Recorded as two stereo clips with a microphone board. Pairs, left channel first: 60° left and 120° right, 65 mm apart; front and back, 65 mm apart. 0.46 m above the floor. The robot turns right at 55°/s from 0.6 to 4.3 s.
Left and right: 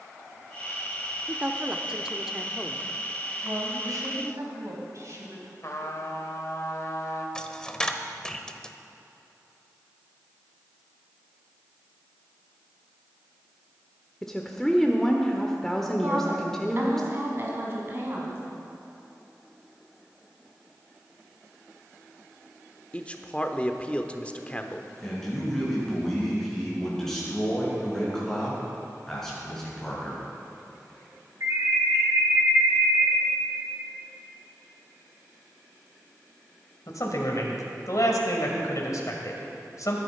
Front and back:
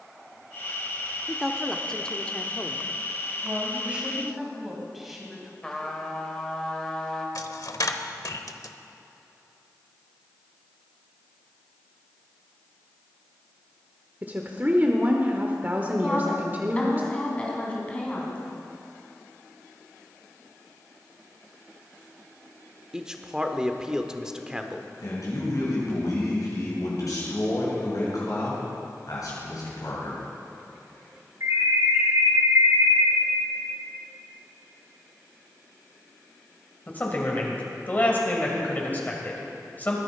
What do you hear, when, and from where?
1.3 s a woman speaking: 100° right, 0.8 m; by 2.9 s 15° right, 0.8 m
3.4 s a woman speaking: 140° right, 3.5 m; by 5.5 s 90° right, 3.5 m
5.6 s a trumpet: 75° left, 1.8 m
7.3 s a dropped coin: 15° right, 0.8 m
14.2 s a woman speaking: 140° left, 1.0 m
16.0 s a woman speaking: 70° right, 3.5 m
22.9 s a man speaking: 110° left, 1.0 m
25.0 s a man speaking: 20° right, 5.5 m
31.4 s an alarm: 150° right, 5.5 m
36.9 s a man speaking: 55° left, 2.5 m